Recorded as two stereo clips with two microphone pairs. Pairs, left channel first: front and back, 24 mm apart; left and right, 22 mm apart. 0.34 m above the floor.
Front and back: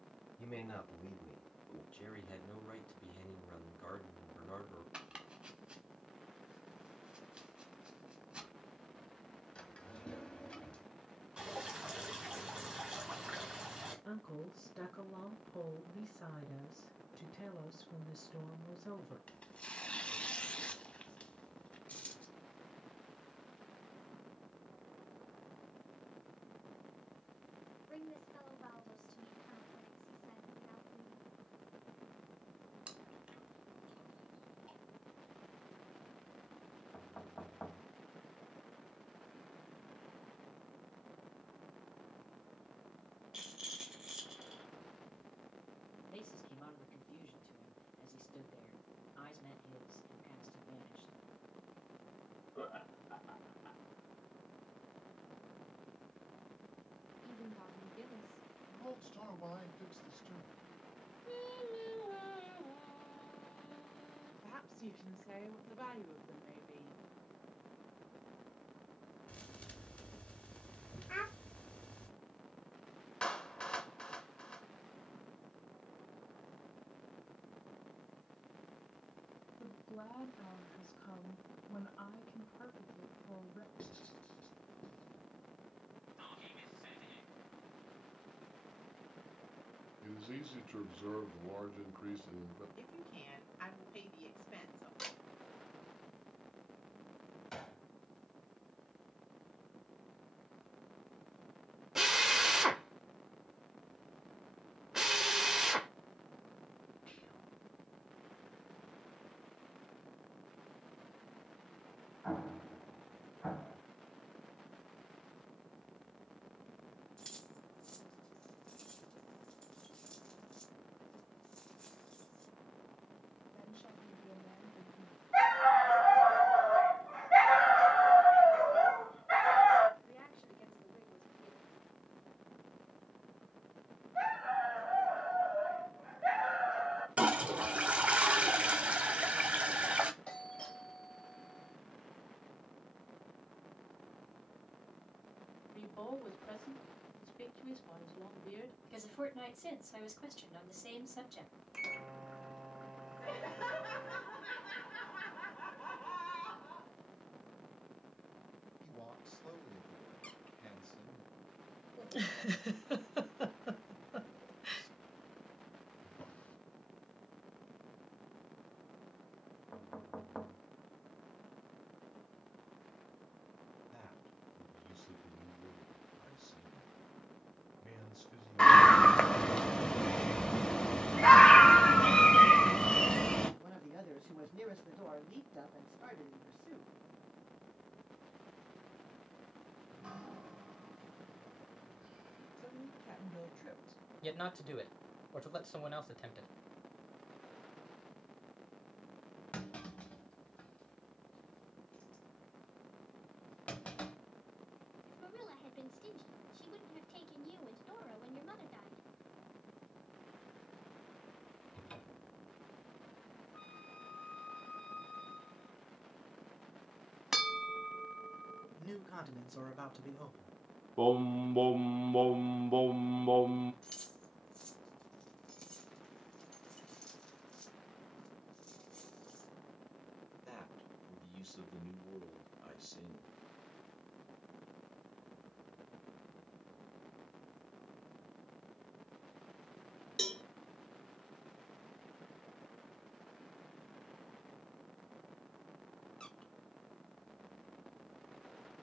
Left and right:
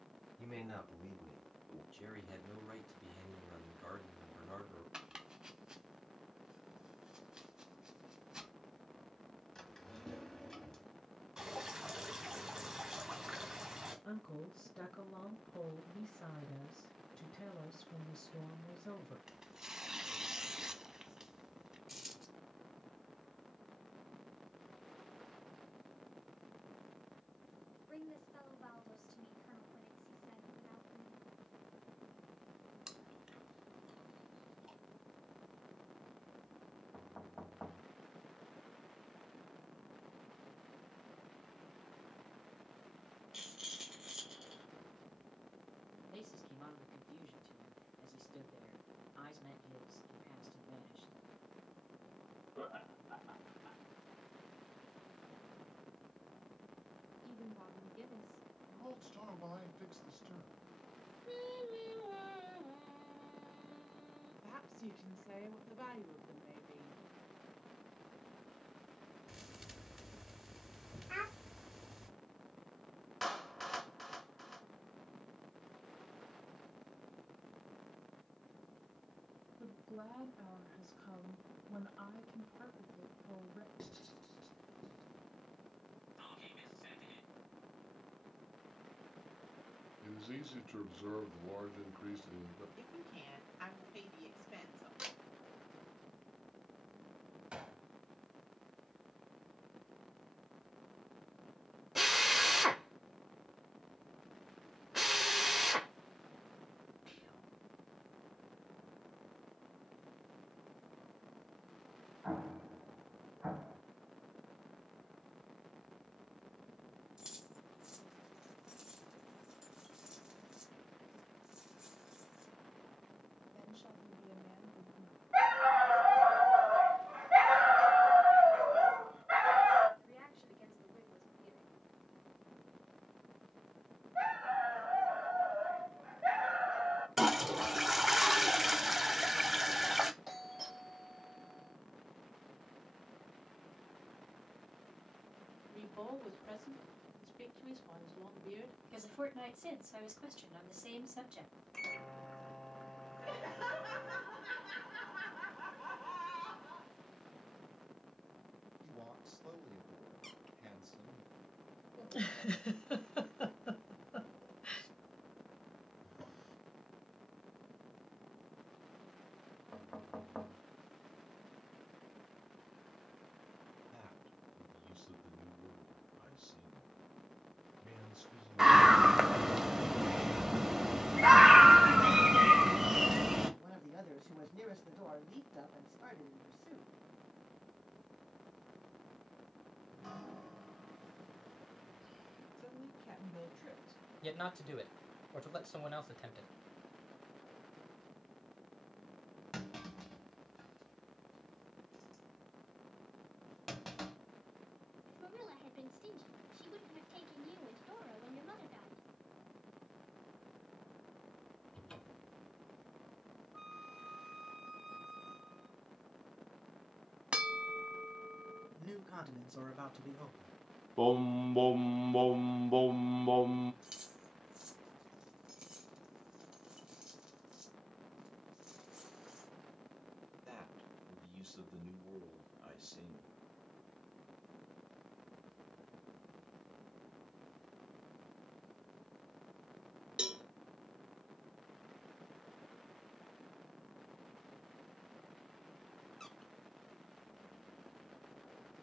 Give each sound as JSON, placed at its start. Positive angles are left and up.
{"t": 0.4, "sound": "a man speaking", "azimuth_deg": 5, "distance_m": 2.5}
{"t": 1.9, "sound": "a man speaking", "azimuth_deg": 5, "distance_m": 2.0}
{"t": 4.9, "sound": "chopping", "azimuth_deg": -135, "distance_m": 0.9}
{"t": 9.6, "sound": "a drawer", "azimuth_deg": 35, "distance_m": 1.4}
{"t": 11.4, "sound": "dripping", "azimuth_deg": -135, "distance_m": 1.9}
{"t": 14.1, "sound": "a woman speaking", "azimuth_deg": 75, "distance_m": 1.1}
{"t": 19.3, "sound": "tearing paper", "azimuth_deg": -30, "distance_m": 0.6}
{"t": 21.9, "sound": "a dropped coin", "azimuth_deg": -5, "distance_m": 2.0}
{"t": 27.9, "sound": "a woman speaking", "azimuth_deg": 55, "distance_m": 1.6}
{"t": 32.9, "sound": "chewing", "azimuth_deg": -140, "distance_m": 0.8}
{"t": 36.9, "sound": "knocking", "azimuth_deg": 20, "distance_m": 2.0}
{"t": 43.3, "sound": "a rattle", "azimuth_deg": -130, "distance_m": 1.7}
{"t": 46.1, "sound": "a man speaking", "azimuth_deg": -5, "distance_m": 1.9}
{"t": 52.5, "sound": "laughter", "azimuth_deg": -25, "distance_m": 1.7}
{"t": 57.2, "sound": "a woman speaking", "azimuth_deg": -25, "distance_m": 1.0}
{"t": 58.7, "sound": "a man speaking", "azimuth_deg": -20, "distance_m": 2.0}
{"t": 61.2, "sound": "singing", "azimuth_deg": -25, "distance_m": 2.5}
{"t": 64.4, "sound": "a woman speaking", "azimuth_deg": 35, "distance_m": 0.8}
{"t": 69.3, "sound": "a thud", "azimuth_deg": -10, "distance_m": 2.5}
{"t": 71.1, "sound": "a child speaking", "azimuth_deg": -10, "distance_m": 0.6}
{"t": 73.2, "sound": "a clap", "azimuth_deg": 10, "distance_m": 0.8}
{"t": 79.6, "sound": "a woman speaking", "azimuth_deg": -5, "distance_m": 2.0}
{"t": 83.8, "sound": "writing", "azimuth_deg": 25, "distance_m": 1.1}
{"t": 86.2, "sound": "whispering", "azimuth_deg": -165, "distance_m": 1.4}
{"t": 90.0, "sound": "a man speaking", "azimuth_deg": -140, "distance_m": 1.3}
{"t": 92.8, "sound": "a woman speaking", "azimuth_deg": 10, "distance_m": 1.8}
{"t": 95.0, "sound": "a camera shutter", "azimuth_deg": -65, "distance_m": 1.5}
{"t": 97.5, "sound": "a gunshot", "azimuth_deg": -65, "distance_m": 0.6}
{"t": 102.0, "sound": "a drill", "azimuth_deg": -140, "distance_m": 0.9}
{"t": 107.1, "sound": "whispering", "azimuth_deg": -15, "distance_m": 2.0}
{"t": 112.2, "sound": "an explosion", "azimuth_deg": -80, "distance_m": 1.1}
{"t": 117.2, "sound": "keys jangling", "azimuth_deg": -45, "distance_m": 1.4}
{"t": 123.5, "sound": "a woman speaking", "azimuth_deg": 5, "distance_m": 1.4}
{"t": 125.3, "sound": "a dog barking", "azimuth_deg": -70, "distance_m": 1.4}
{"t": 130.0, "sound": "a woman speaking", "azimuth_deg": 15, "distance_m": 2.0}
{"t": 134.2, "sound": "a dog barking", "azimuth_deg": -115, "distance_m": 0.9}
{"t": 137.2, "sound": "a toilet flushing", "azimuth_deg": -160, "distance_m": 0.7}
{"t": 140.3, "sound": "a doorbell", "azimuth_deg": -5, "distance_m": 2.5}
{"t": 145.7, "sound": "a woman speaking", "azimuth_deg": 15, "distance_m": 1.8}
{"t": 148.9, "sound": "a woman speaking", "azimuth_deg": -100, "distance_m": 2.5}
{"t": 151.7, "sound": "a microwave", "azimuth_deg": 145, "distance_m": 0.7}
{"t": 153.2, "sound": "laughter", "azimuth_deg": 25, "distance_m": 1.9}
{"t": 158.8, "sound": "a man speaking", "azimuth_deg": -35, "distance_m": 1.4}
{"t": 160.2, "sound": "a squeak", "azimuth_deg": 20, "distance_m": 0.6}
{"t": 162.0, "sound": "a giggle", "azimuth_deg": 90, "distance_m": 0.5}
{"t": 166.0, "sound": "a drawer", "azimuth_deg": 5, "distance_m": 0.9}
{"t": 169.7, "sound": "knocking", "azimuth_deg": 45, "distance_m": 0.8}
{"t": 173.9, "sound": "a man speaking", "azimuth_deg": -95, "distance_m": 2.5}
{"t": 178.6, "sound": "a scream", "azimuth_deg": -30, "distance_m": 1.3}
{"t": 183.6, "sound": "a man speaking", "azimuth_deg": -155, "distance_m": 2.0}
{"t": 189.9, "sound": "dripping", "azimuth_deg": -165, "distance_m": 1.2}
{"t": 192.6, "sound": "a woman speaking", "azimuth_deg": 45, "distance_m": 2.0}
{"t": 194.2, "sound": "a man speaking", "azimuth_deg": 55, "distance_m": 1.1}
{"t": 199.5, "sound": "a clunk", "azimuth_deg": 5, "distance_m": 1.4}
{"t": 205.1, "sound": "a woman speaking", "azimuth_deg": -60, "distance_m": 1.5}
{"t": 211.7, "sound": "a cupboard door", "azimuth_deg": 50, "distance_m": 1.1}
{"t": 213.5, "sound": "a flute", "azimuth_deg": -10, "distance_m": 2.5}
{"t": 217.3, "sound": "a bell", "azimuth_deg": -100, "distance_m": 0.9}
{"t": 218.8, "sound": "a man speaking", "azimuth_deg": -85, "distance_m": 0.9}
{"t": 221.0, "sound": "singing", "azimuth_deg": -155, "distance_m": 0.5}
{"t": 223.8, "sound": "keys jangling", "azimuth_deg": -50, "distance_m": 1.3}
{"t": 230.4, "sound": "a man speaking", "azimuth_deg": -105, "distance_m": 1.7}
{"t": 240.2, "sound": "a cowbell", "azimuth_deg": -65, "distance_m": 0.6}
{"t": 246.2, "sound": "a squeak", "azimuth_deg": 40, "distance_m": 0.7}